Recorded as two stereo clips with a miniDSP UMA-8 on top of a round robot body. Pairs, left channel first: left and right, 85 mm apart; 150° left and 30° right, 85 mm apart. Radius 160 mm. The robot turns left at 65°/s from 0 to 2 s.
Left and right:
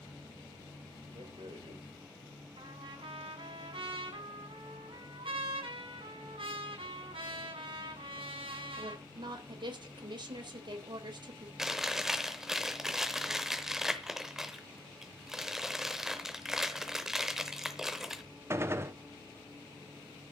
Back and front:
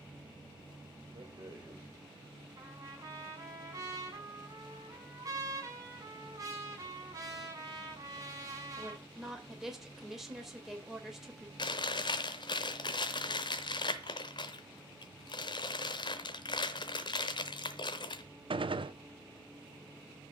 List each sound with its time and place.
1.1 s a rattle: 50° right, 3 m; by 1.8 s 95° right, 3 m
2.6 s a trumpet: 80° right, 6.5 m
8.8 s a woman speaking: 115° right, 3.5 m
11.6 s chewing: 175° right, 0.7 m
18.5 s a gunshot: 30° right, 1.1 m